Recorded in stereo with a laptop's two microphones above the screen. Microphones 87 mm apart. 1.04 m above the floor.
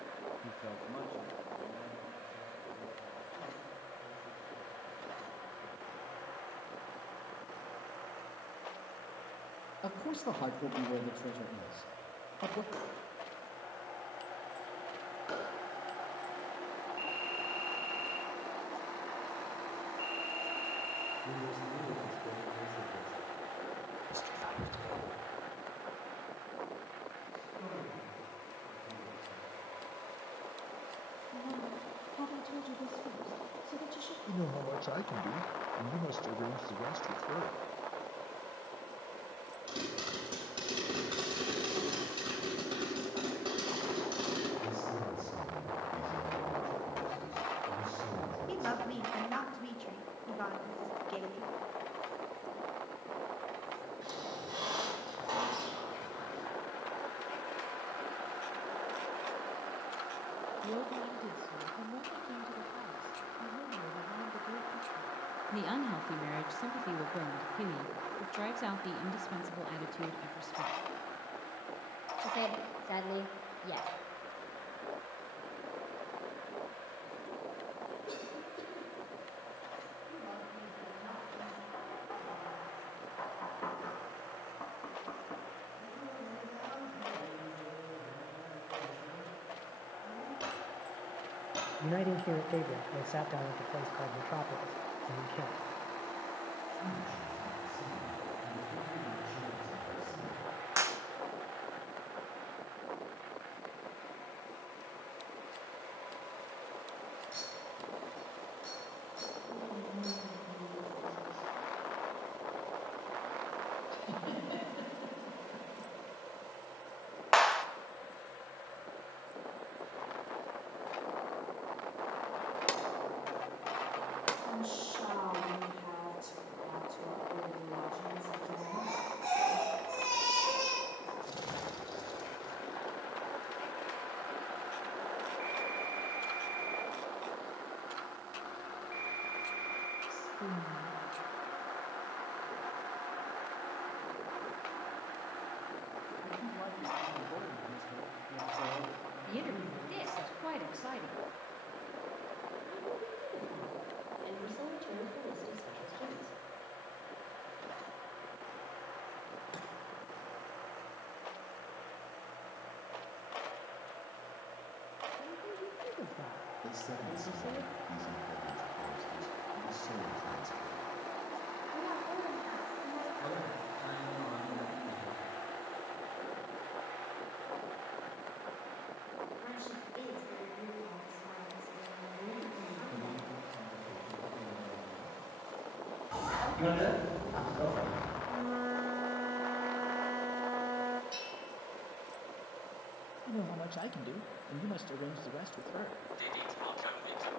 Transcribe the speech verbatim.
He felt much of it. Of course the heart will be where the treasure is. But what... How about I told you this first, so that you should... You know how much I can do, and you must arrange the rest with her. He loved me and not Dmitri, Ivan insisted gaily. The old man did so, and when they came to the house, he lingered around the great picture. In the unhealthy marriage, sympathy will burn to pity, which drives out the indispensable attitude of respect. She said, sadly, yes. He loved me and not Dmitri, Ivan insisted. Uniting here at daybreak, they sat down at the place called Metropolis and encamped. Food chance not to see, and a favorable chance not to see. Oh, it must have been the presence. And shall we have to go back to our old lodgings again? Spoon. I do like your clean bowling, Mister Yevgrov. The interview with Dick was quite exciting. I'm pretty good at that. Emerson returned the list of special students. Why didn't you think of that? They said in Sicily, these impoverished foresters, it was soul transporting. We have boarding house and my... Brother, time went on without pay. Friendship is where your blue collar smile disappear. They entertain a community congregation of their imagining. You want to ask the girlfriend? I know how much I can do, and you must arrange the rest with her.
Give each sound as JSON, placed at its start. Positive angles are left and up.
{"t": 0.4, "sound": "a man speaking", "side_deg": 45, "distance_m": 0.5}
{"t": 9.8, "sound": "a man speaking", "side_deg": 75, "distance_m": 1.2}
{"t": 12.7, "sound": "chopping", "side_deg": 5, "distance_m": 6.0}
{"t": 17.0, "sound": "a phone ringing", "side_deg": -40, "distance_m": 6.0}
{"t": 21.2, "sound": "a man speaking", "side_deg": 75, "distance_m": 3.0}
{"t": 24.1, "sound": "whispering", "side_deg": -30, "distance_m": 1.2}
{"t": 27.3, "sound": "a man speaking", "side_deg": 10, "distance_m": 8.0}
{"t": 31.3, "sound": "a woman speaking", "side_deg": 75, "distance_m": 2.0}
{"t": 34.2, "sound": "a man speaking", "side_deg": 55, "distance_m": 0.6}
{"t": 39.7, "sound": "a pop", "side_deg": -80, "distance_m": 4.5}
{"t": 44.6, "sound": "a man speaking", "side_deg": -25, "distance_m": 10.0}
{"t": 48.5, "sound": "a woman speaking", "side_deg": 10, "distance_m": 1.2}
{"t": 54.0, "sound": "a squeak", "side_deg": -60, "distance_m": 3.5}
{"t": 60.6, "sound": "a woman speaking", "side_deg": -70, "distance_m": 0.9}
{"t": 65.5, "sound": "a woman speaking", "side_deg": 0, "distance_m": 0.8}
{"t": 72.2, "sound": "a woman speaking", "side_deg": 45, "distance_m": 1.4}
{"t": 78.1, "sound": "a cough", "side_deg": 70, "distance_m": 3.5}
{"t": 80.0, "sound": "a woman speaking", "side_deg": -40, "distance_m": 8.5}
{"t": 81.7, "sound": "knocking", "side_deg": 35, "distance_m": 1.1}
{"t": 85.8, "sound": "singing", "side_deg": -45, "distance_m": 6.0}
{"t": 90.4, "sound": "a clunk", "side_deg": -55, "distance_m": 9.0}
{"t": 91.8, "sound": "a man speaking", "side_deg": 15, "distance_m": 1.0}
{"t": 96.8, "sound": "a man speaking", "side_deg": -40, "distance_m": 9.0}
{"t": 100.8, "sound": "a clap", "side_deg": -35, "distance_m": 0.8}
{"t": 107.3, "sound": "a clink", "side_deg": 10, "distance_m": 7.5}
{"t": 109.5, "sound": "a woman speaking", "side_deg": -45, "distance_m": 10.0}
{"t": 113.9, "sound": "a giggle", "side_deg": 65, "distance_m": 4.0}
{"t": 117.3, "sound": "a clap", "side_deg": 5, "distance_m": 0.6}
{"t": 122.7, "sound": "a drawer", "side_deg": 15, "distance_m": 1.1}
{"t": 124.4, "sound": "a woman speaking", "side_deg": -80, "distance_m": 4.0}
{"t": 128.6, "sound": "a baby crying", "side_deg": -35, "distance_m": 7.0}
{"t": 131.2, "sound": "crumpling", "side_deg": 65, "distance_m": 2.5}
{"t": 135.4, "sound": "a phone ringing", "side_deg": -20, "distance_m": 7.5}
{"t": 140.1, "sound": "a woman speaking", "side_deg": 55, "distance_m": 0.9}
{"t": 146.2, "sound": "a man speaking", "side_deg": 35, "distance_m": 1.6}
{"t": 149.3, "sound": "a woman speaking", "side_deg": -15, "distance_m": 1.5}
{"t": 152.7, "sound": "a woman speaking", "side_deg": -80, "distance_m": 3.0}
{"t": 159.5, "sound": "chopping", "side_deg": 75, "distance_m": 4.0}
{"t": 165.2, "sound": "a woman speaking", "side_deg": 50, "distance_m": 1.0}
{"t": 166.6, "sound": "a man speaking", "side_deg": 50, "distance_m": 1.7}
{"t": 171.7, "sound": "a woman speaking", "side_deg": -40, "distance_m": 3.0}
{"t": 173.2, "sound": "a man speaking", "side_deg": 35, "distance_m": 4.0}
{"t": 179.4, "sound": "a woman speaking", "side_deg": 25, "distance_m": 4.0}
{"t": 182.1, "sound": "a man speaking", "side_deg": -20, "distance_m": 2.5}
{"t": 186.1, "sound": "a bicycle bell", "side_deg": -10, "distance_m": 4.5}
{"t": 188.3, "sound": "a flute", "side_deg": -35, "distance_m": 0.8}
{"t": 191.1, "sound": "a bell", "side_deg": -70, "distance_m": 4.0}
{"t": 193.2, "sound": "a man speaking", "side_deg": 65, "distance_m": 0.8}
{"t": 196.2, "sound": "whispering", "side_deg": 50, "distance_m": 1.0}